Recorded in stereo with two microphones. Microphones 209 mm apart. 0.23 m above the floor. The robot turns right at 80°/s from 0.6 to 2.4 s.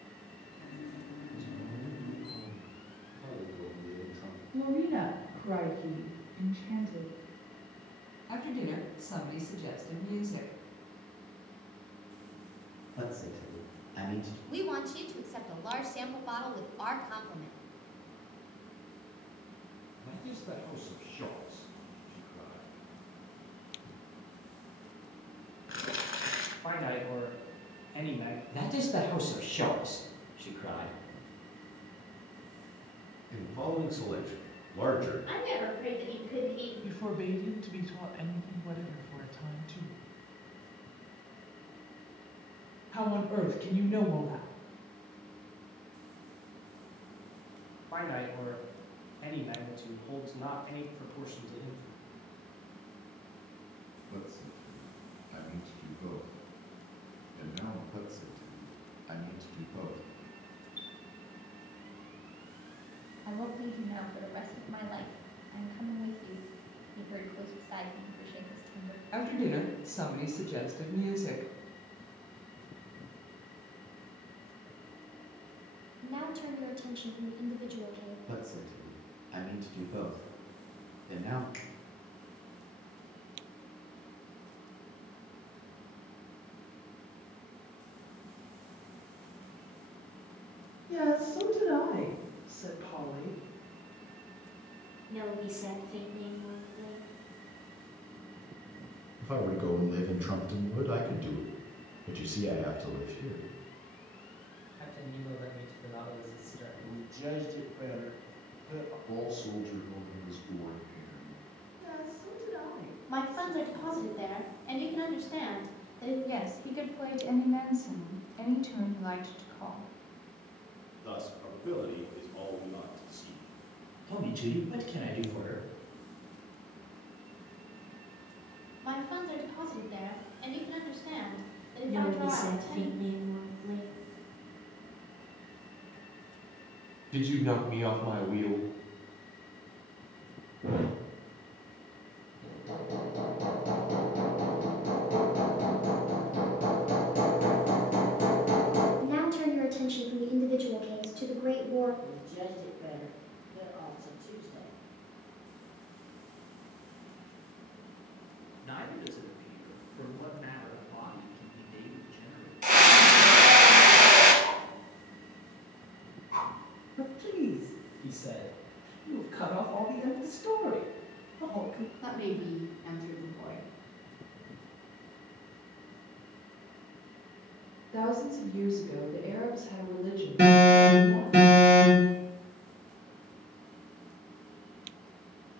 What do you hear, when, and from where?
1.3 s a man speaking: 115° right, 1.7 m; by 2.7 s 25° right, 1.7 m
3.1 s a man speaking: 20° right (ahead or behind), 1.7 m
4.5 s a woman speaking: 55° right (ahead or behind), 1.8 m
8.3 s a woman speaking: 20° left (ahead or behind), 1.9 m
13.0 s a man speaking: 40° left (ahead or behind), 2.0 m
14.5 s a woman speaking: centre (ahead or behind), 1.1 m
20.0 s a man speaking: 15° left (ahead or behind), 2.5 m
23.9 s crumpling: 75° left (ahead or behind), 0.6 m
26.6 s a man speaking: 25° left (ahead or behind), 1.5 m
28.5 s a man speaking: 40° left (ahead or behind), 1.4 m
33.3 s a man speaking: 15° left (ahead or behind), 2 m
35.3 s a woman speaking: 35° left (ahead or behind), 2.5 m
36.8 s a woman speaking: 5° left (ahead or behind), 1.1 m
42.9 s a woman speaking: 10° left (ahead or behind), 1.0 m
47.9 s a man speaking: 20° left (ahead or behind), 1.5 m
54.1 s a man speaking: 35° right (ahead or behind), 1.9 m
57.9 s a man speaking: 20° right (ahead or behind), 1.1 m
60.8 s a chime: 55° left (ahead or behind), 1.9 m
63.2 s a woman speaking: 25° right (ahead or behind), 1.2 m
69.1 s a woman speaking: 15° left (ahead or behind), 1.0 m
76.0 s a woman speaking: 25° right (ahead or behind), 1.2 m
78.3 s a man speaking: 35° right (ahead or behind), 1.3 m
81.5 s a finger snap: 65° left (ahead or behind), 2 m
90.9 s a woman speaking: 55° left (ahead or behind), 3 m
95.1 s a woman speaking: 20° right (ahead or behind), 2.5 m
99.2 s a man speaking: 10° right (ahead or behind), 1.5 m
104.8 s a man speaking: 15° left (ahead or behind), 1.4 m
106.8 s a man speaking: 15° right (ahead or behind), 1.1 m
109.1 s a man speaking: 60° left (ahead or behind), 3 m
111.8 s a woman speaking: 10° right (ahead or behind), 2 m
113.1 s a woman speaking: 15° left (ahead or behind), 1.7 m
116.2 s a woman speaking: 15° left (ahead or behind), 0.9 m
121.0 s a man speaking: 15° left (ahead or behind), 1.8 m
124.1 s a man speaking: 40° right (ahead or behind), 1.9 m
128.8 s a woman speaking: 25° right (ahead or behind), 1.5 m
131.9 s a woman speaking: 30° right (ahead or behind), 2.5 m
137.1 s a man speaking: 10° right (ahead or behind), 1.5 m
140.6 s a thud: 40° right (ahead or behind), 2 m
142.4 s hammering: 35° left (ahead or behind), 3 m
149.0 s a woman speaking: 60° right (ahead or behind), 3 m
152.0 s a man speaking: 25° right (ahead or behind), 3 m
158.6 s a man speaking: 45° left (ahead or behind), 1.6 m
162.6 s a scream: 40° right (ahead or behind), 2 m
164.4 s a whoosh: 55° left (ahead or behind), 2.5 m
167.0 s a man speaking: 55° left (ahead or behind), 3 m
172.0 s a woman speaking: 15° left (ahead or behind), 1.7 m
177.9 s a woman speaking: 45° left (ahead or behind), 3 m
180.4 s an alarm: 50° right (ahead or behind), 3 m